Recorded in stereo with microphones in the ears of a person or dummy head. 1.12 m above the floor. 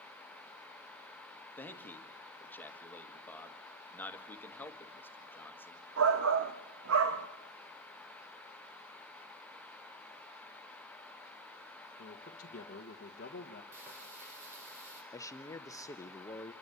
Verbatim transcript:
Thank ye, ejaculated Bob. Not if we can help it, Mister Johnson. They were put together with a double nut. As she neared the city, the worry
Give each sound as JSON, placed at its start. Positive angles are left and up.
{"t": 1.6, "sound": "a man speaking", "side_deg": 5, "distance_m": 1.5}
{"t": 6.0, "sound": "a shout", "side_deg": -85, "distance_m": 0.8}
{"t": 12.0, "sound": "a man speaking", "side_deg": 50, "distance_m": 1.2}
{"t": 13.7, "sound": "frying", "side_deg": -5, "distance_m": 5.5}
{"t": 15.1, "sound": "a man speaking", "side_deg": 10, "distance_m": 0.8}